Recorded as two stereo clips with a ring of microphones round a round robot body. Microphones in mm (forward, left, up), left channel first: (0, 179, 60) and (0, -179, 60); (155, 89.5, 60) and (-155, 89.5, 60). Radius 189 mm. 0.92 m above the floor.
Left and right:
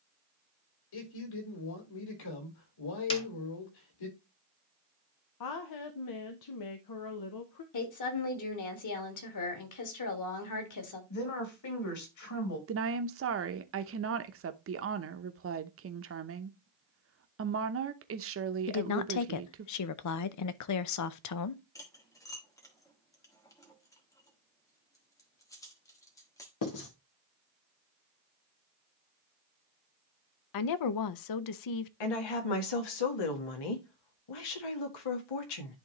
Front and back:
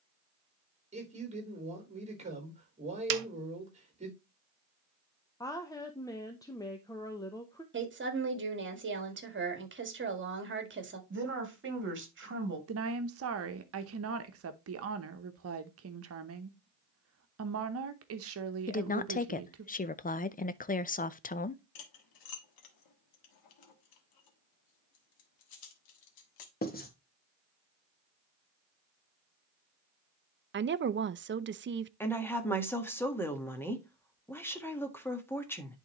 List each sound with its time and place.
0.9 s a man speaking: 110° left, 4 m
3.1 s a snare drum: 165° left, 0.7 m
5.4 s a woman speaking: 80° left, 0.9 m
7.7 s a woman speaking: 130° left, 2 m
11.1 s a woman speaking: 130° left, 2.5 m
12.7 s a woman speaking: 140° right, 0.9 m
18.7 s a woman speaking: 60° left, 0.6 m
21.8 s cutlery clinking: 10° left, 1.3 m
26.6 s writing: 60° left, 1.8 m
30.5 s a woman speaking: 125° left, 0.6 m
32.0 s a woman speaking: 85° left, 1.7 m